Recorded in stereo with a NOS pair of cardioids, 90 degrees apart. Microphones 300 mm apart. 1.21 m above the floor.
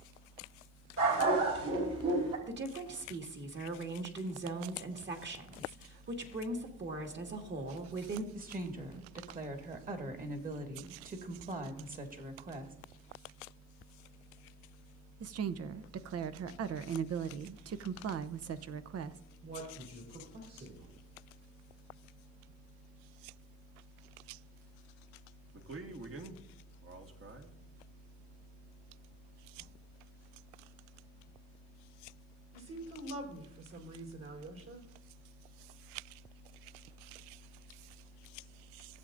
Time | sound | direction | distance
1.0 | a dog barking | 45° right | 3 m
2.5 | a woman speaking | 40° right | 2 m
8.3 | a woman speaking | 30° right | 1.9 m
15.2 | a woman speaking | 55° right | 0.8 m
19.4 | a man speaking | 45° right | 3 m
25.5 | a man speaking | 50° right | 1.7 m
32.5 | a woman speaking | 55° right | 4 m